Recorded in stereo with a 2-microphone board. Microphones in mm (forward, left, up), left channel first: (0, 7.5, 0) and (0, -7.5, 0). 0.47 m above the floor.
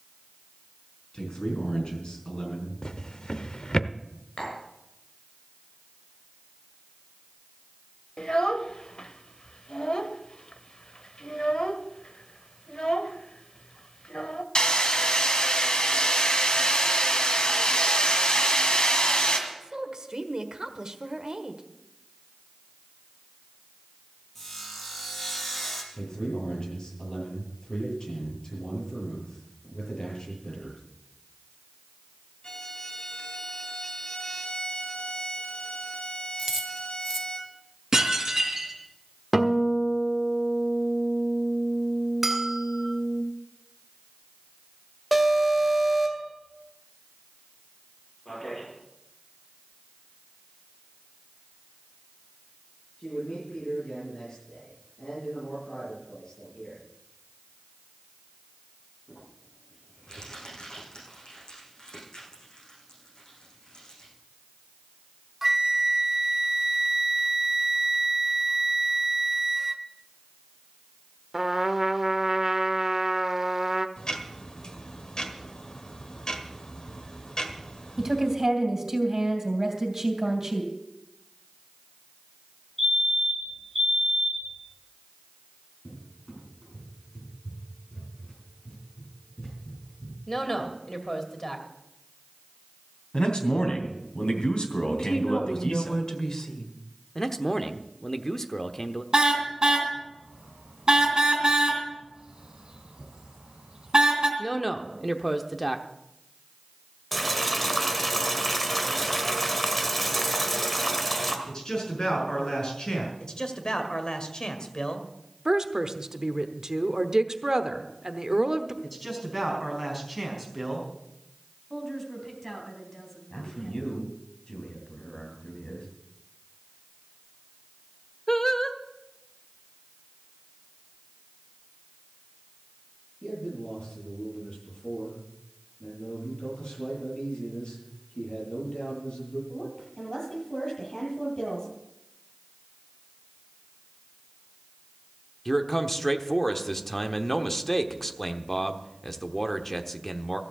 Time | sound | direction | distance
1.1 | a man speaking | 70° left (ahead or behind) | 5.5 m
2.8 | a drawer | 55° left (ahead or behind) | 0.6 m
4.4 | tapping | 80° left | 5.5 m
8.2 | a child speaking | 60° left (ahead or behind) | 1.1 m
14.6 | hammering | 70° left (ahead or behind) | 1.9 m
19.5 | a woman speaking | 50° right (ahead or behind) | 1.5 m
24.4 | sawing | 20° left (ahead or behind) | 5.5 m
25.9 | a man speaking | 55° left (ahead or behind) | 8.5 m
32.4 | a violin | 80° left | 2 m
36.4 | keys jangling | 30° right (ahead or behind) | 1.1 m
37.9 | dishes clattering | 30° right (ahead or behind) | 3.5 m
39.3 | a guitar | centre (ahead or behind) | 1.4 m
42.2 | a bell | 20° right (ahead or behind) | 2.5 m
45.1 | an alarm | centre (ahead or behind) | 2 m
48.2 | a man speaking | 40° left (ahead or behind) | 6 m
53.0 | a man speaking | 50° left (ahead or behind) | 8.5 m
59.1 | crumpling | 60° left (ahead or behind) | 8 m
65.4 | a flute | 20° right (ahead or behind) | 0.7 m
71.3 | a trumpet | 25° right (ahead or behind) | 0.7 m
74.0 | ticking | 55° left (ahead or behind) | 1.5 m
78.0 | a woman speaking | 30° right (ahead or behind) | 2.5 m
82.8 | a fire alarm | 10° left (ahead or behind) | 3.5 m
85.8 | a cupboard door | 55° left (ahead or behind) | 5.5 m
90.3 | a woman speaking | 25° left (ahead or behind) | 2.5 m
93.1 | a man speaking | 75° left (ahead or behind) | 3 m
94.9 | a woman speaking | 40° left (ahead or behind) | 2 m
97.2 | a man speaking | 30° left (ahead or behind) | 1.0 m
99.1 | a car horn | 55° right (ahead or behind) | 3 m
104.4 | a woman speaking | centre (ahead or behind) | 0.8 m
107.1 | boiling | 10° left (ahead or behind) | 1.6 m
111.5 | a man speaking | 50° left (ahead or behind) | 6 m
113.2 | a man speaking | 60° left (ahead or behind) | 1.9 m
115.5 | a woman speaking | 40° right (ahead or behind) | 1.0 m
118.8 | a man speaking | centre (ahead or behind) | 4.5 m
121.7 | a woman speaking | 15° left (ahead or behind) | 4 m
123.3 | a man speaking | 65° left (ahead or behind) | 3.5 m
128.3 | singing | 35° left (ahead or behind) | 0.7 m
133.2 | a man speaking | 70° left (ahead or behind) | 10 m
139.5 | a woman speaking | 45° left (ahead or behind) | 9.5 m
145.4 | a man speaking | 20° left (ahead or behind) | 1.0 m